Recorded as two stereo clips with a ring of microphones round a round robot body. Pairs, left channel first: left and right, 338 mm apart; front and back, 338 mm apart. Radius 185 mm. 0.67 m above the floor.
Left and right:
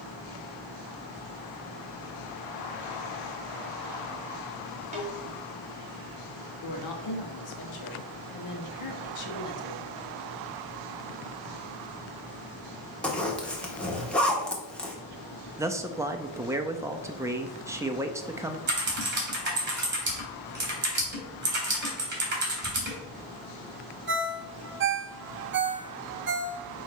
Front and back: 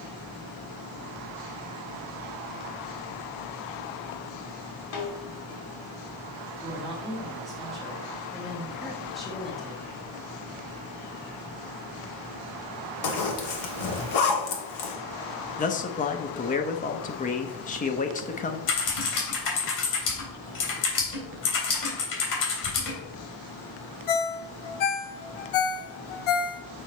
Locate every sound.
4.9 s a snare drum: 20° right, 3 m
6.6 s a woman speaking: 90° left, 1.6 m
13.0 s a zipper: 5° left, 1.7 m
15.6 s a man speaking: 20° right, 0.7 m
18.7 s typing on a keyboard: 30° right, 3 m
24.1 s a ringtone: 30° right, 0.9 m